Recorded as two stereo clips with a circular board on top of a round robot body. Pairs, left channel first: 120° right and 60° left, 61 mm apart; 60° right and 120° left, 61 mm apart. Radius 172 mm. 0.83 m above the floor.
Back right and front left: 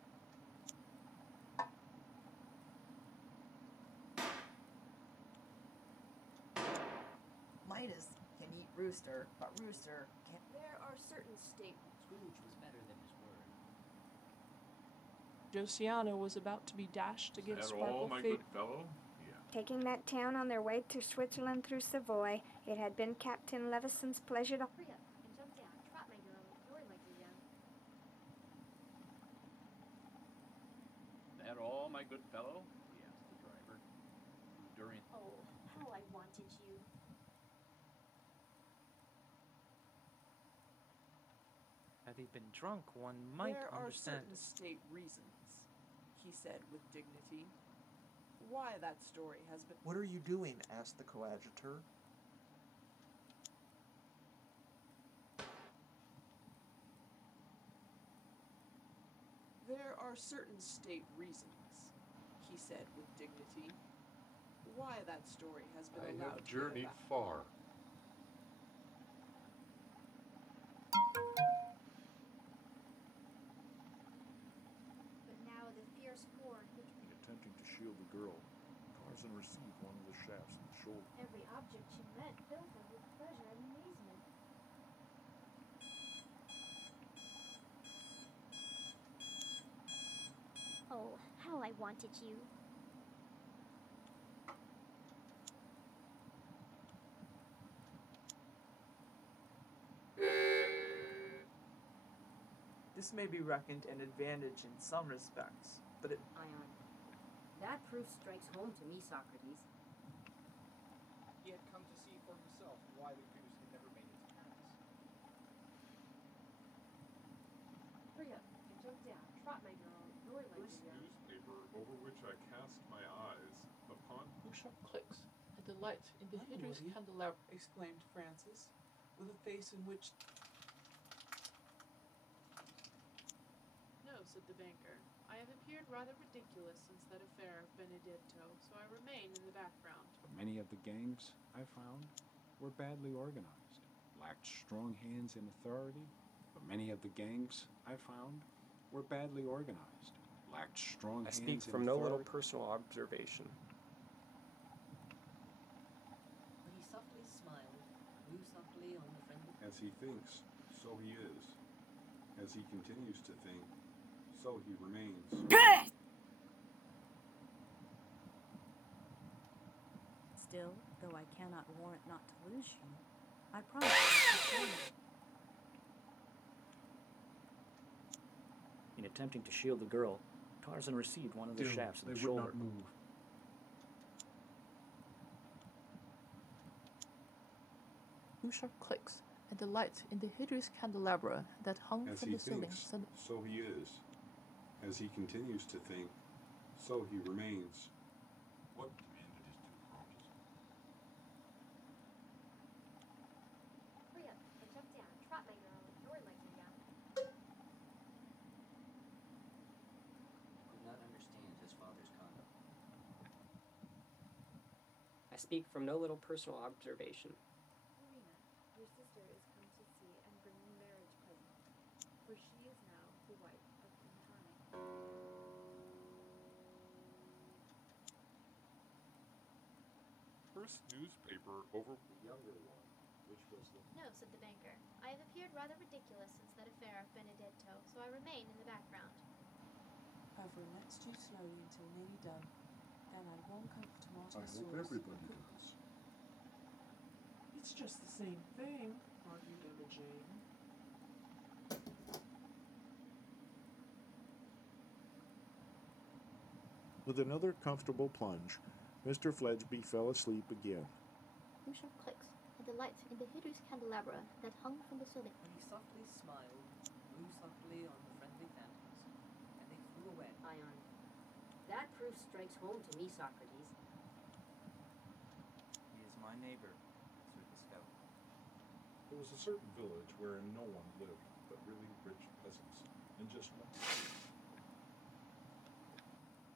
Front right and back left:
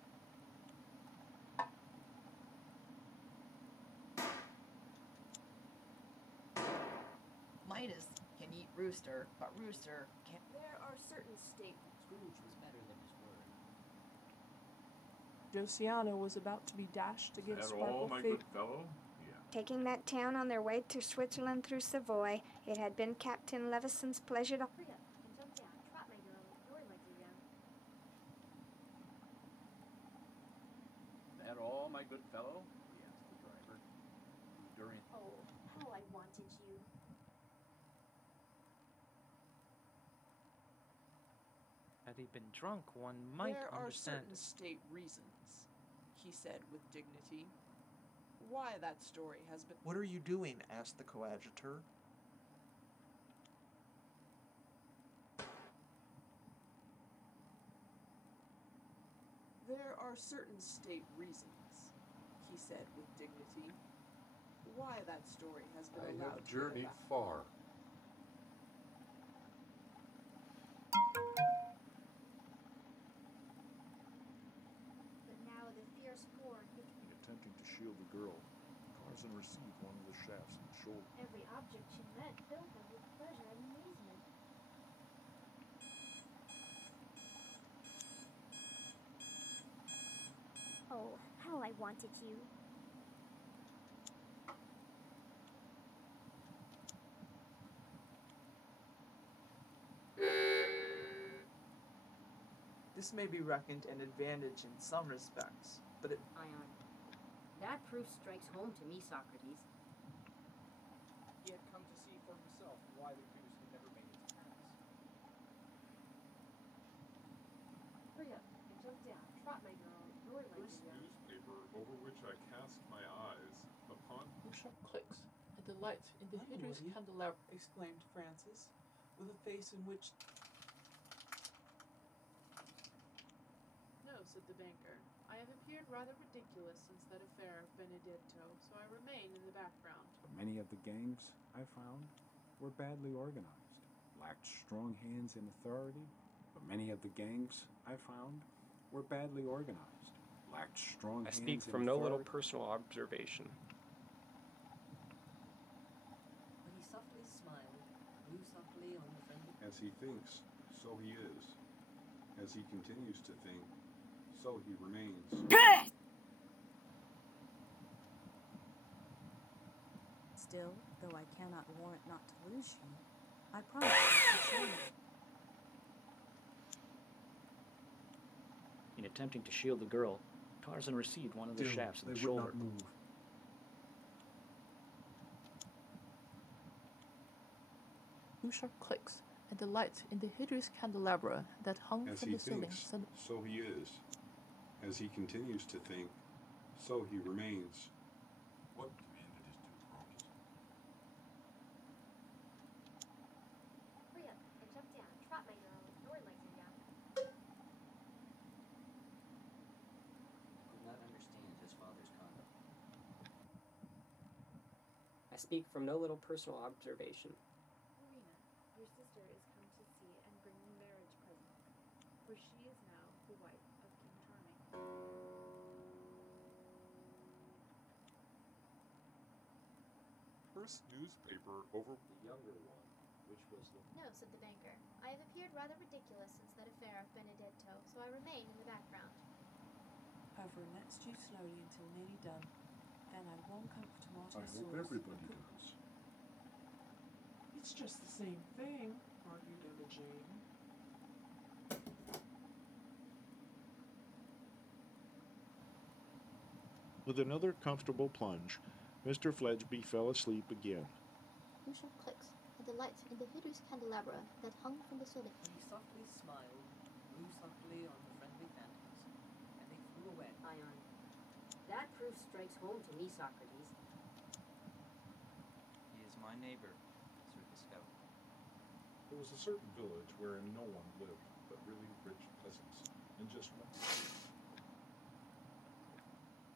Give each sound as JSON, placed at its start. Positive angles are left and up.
{"t": 1.6, "sound": "a snare drum", "azimuth_deg": -115, "distance_m": 1.4}
{"t": 4.2, "sound": "a gunshot", "azimuth_deg": -20, "distance_m": 0.5}
{"t": 7.7, "sound": "a woman speaking", "azimuth_deg": -125, "distance_m": 1.2}
{"t": 10.5, "sound": "a woman speaking", "azimuth_deg": -5, "distance_m": 1.3}
{"t": 12.0, "sound": "a man speaking", "azimuth_deg": -50, "distance_m": 1.9}
{"t": 15.5, "sound": "a woman speaking", "azimuth_deg": -20, "distance_m": 0.7}
{"t": 17.4, "sound": "a man speaking", "azimuth_deg": -20, "distance_m": 1.4}
{"t": 19.5, "sound": "a woman speaking", "azimuth_deg": -170, "distance_m": 0.7}
{"t": 24.8, "sound": "a woman speaking", "azimuth_deg": -15, "distance_m": 1.7}
{"t": 31.4, "sound": "a man speaking", "azimuth_deg": -55, "distance_m": 1.6}
{"t": 35.1, "sound": "a woman speaking", "azimuth_deg": -25, "distance_m": 3.0}
{"t": 42.1, "sound": "a man speaking", "azimuth_deg": 0, "distance_m": 0.5}
{"t": 43.4, "sound": "a woman speaking", "azimuth_deg": 45, "distance_m": 1.1}
{"t": 49.8, "sound": "a woman speaking", "azimuth_deg": 35, "distance_m": 0.8}
{"t": 55.4, "sound": "a gunshot", "azimuth_deg": -15, "distance_m": 1.5}
{"t": 59.6, "sound": "a woman speaking", "azimuth_deg": -30, "distance_m": 1.8}
{"t": 65.9, "sound": "a man speaking", "azimuth_deg": -45, "distance_m": 1.9}
{"t": 70.9, "sound": "an alarm", "azimuth_deg": 80, "distance_m": 0.6}
{"t": 75.3, "sound": "a woman speaking", "azimuth_deg": -25, "distance_m": 3.5}
{"t": 77.0, "sound": "a man speaking", "azimuth_deg": -85, "distance_m": 0.7}
{"t": 81.2, "sound": "a woman speaking", "azimuth_deg": 0, "distance_m": 1.4}
{"t": 85.8, "sound": "an alarm clock", "azimuth_deg": -5, "distance_m": 1.7}
{"t": 90.9, "sound": "a woman speaking", "azimuth_deg": -10, "distance_m": 0.5}
{"t": 94.5, "sound": "a snare drum", "azimuth_deg": 0, "distance_m": 3.5}
{"t": 100.2, "sound": "an alarm", "azimuth_deg": 5, "distance_m": 3.0}
{"t": 103.0, "sound": "a woman speaking", "azimuth_deg": -80, "distance_m": 1.3}
{"t": 106.3, "sound": "a man speaking", "azimuth_deg": 10, "distance_m": 1.9}
{"t": 111.4, "sound": "a man speaking", "azimuth_deg": -15, "distance_m": 3.5}
{"t": 118.2, "sound": "a woman speaking", "azimuth_deg": -10, "distance_m": 2.5}
{"t": 120.5, "sound": "a man speaking", "azimuth_deg": 0, "distance_m": 2.5}
{"t": 124.4, "sound": "a woman speaking", "azimuth_deg": -10, "distance_m": 2.5}
{"t": 126.3, "sound": "a woman speaking", "azimuth_deg": -20, "distance_m": 3.0}
{"t": 130.2, "sound": "crumpling", "azimuth_deg": -10, "distance_m": 3.0}
{"t": 134.0, "sound": "a woman speaking", "azimuth_deg": -30, "distance_m": 2.0}
{"t": 140.2, "sound": "a man speaking", "azimuth_deg": -50, "distance_m": 0.6}
{"t": 146.6, "sound": "a man speaking", "azimuth_deg": -50, "distance_m": 1.0}
{"t": 151.2, "sound": "a man speaking", "azimuth_deg": 50, "distance_m": 0.6}
{"t": 156.7, "sound": "a man speaking", "azimuth_deg": -20, "distance_m": 4.0}
{"t": 159.6, "sound": "a man speaking", "azimuth_deg": 10, "distance_m": 2.5}
{"t": 165.3, "sound": "a shout", "azimuth_deg": 0, "distance_m": 0.5}
{"t": 170.4, "sound": "a woman speaking", "azimuth_deg": -70, "distance_m": 0.8}
{"t": 173.8, "sound": "sawing", "azimuth_deg": -30, "distance_m": 0.7}
{"t": 179.0, "sound": "a man speaking", "azimuth_deg": 10, "distance_m": 0.7}
{"t": 181.6, "sound": "a man speaking", "azimuth_deg": -50, "distance_m": 2.0}
{"t": 188.4, "sound": "a woman speaking", "azimuth_deg": -90, "distance_m": 0.5}
{"t": 192.1, "sound": "a man speaking", "azimuth_deg": 10, "distance_m": 2.5}
{"t": 198.8, "sound": "a man speaking", "azimuth_deg": -5, "distance_m": 4.0}
{"t": 204.1, "sound": "a woman speaking", "azimuth_deg": -5, "distance_m": 3.5}
{"t": 207.2, "sound": "a cowbell", "azimuth_deg": -95, "distance_m": 1.0}
{"t": 210.6, "sound": "a man speaking", "azimuth_deg": -15, "distance_m": 3.0}
{"t": 215.3, "sound": "a man speaking", "azimuth_deg": -45, "distance_m": 1.3}
{"t": 218.0, "sound": "a woman speaking", "azimuth_deg": 0, "distance_m": 3.5}
{"t": 224.7, "sound": "a guitar", "azimuth_deg": -10, "distance_m": 1.6}
{"t": 230.6, "sound": "a man speaking", "azimuth_deg": 110, "distance_m": 0.6}
{"t": 232.1, "sound": "a man speaking", "azimuth_deg": -5, "distance_m": 3.0}
{"t": 233.9, "sound": "a woman speaking", "azimuth_deg": -45, "distance_m": 1.9}
{"t": 240.3, "sound": "a woman speaking", "azimuth_deg": -115, "distance_m": 1.2}
{"t": 244.3, "sound": "a man speaking", "azimuth_deg": -105, "distance_m": 1.3}
{"t": 247.5, "sound": "a woman speaking", "azimuth_deg": 5, "distance_m": 2.5}
{"t": 251.7, "sound": "a squeak", "azimuth_deg": -120, "distance_m": 0.9}
{"t": 257.1, "sound": "a man speaking", "azimuth_deg": -130, "distance_m": 0.6}
{"t": 261.7, "sound": "a woman speaking", "azimuth_deg": -55, "distance_m": 1.2}
{"t": 265.4, "sound": "a man speaking", "azimuth_deg": 0, "distance_m": 1.8}
{"t": 270.4, "sound": "a man speaking", "azimuth_deg": -15, "distance_m": 3.0}
{"t": 275.9, "sound": "a man speaking", "azimuth_deg": 20, "distance_m": 1.3}
{"t": 279.1, "sound": "a man speaking", "azimuth_deg": 5, "distance_m": 3.0}
{"t": 283.7, "sound": "a whoosh", "azimuth_deg": -45, "distance_m": 1.1}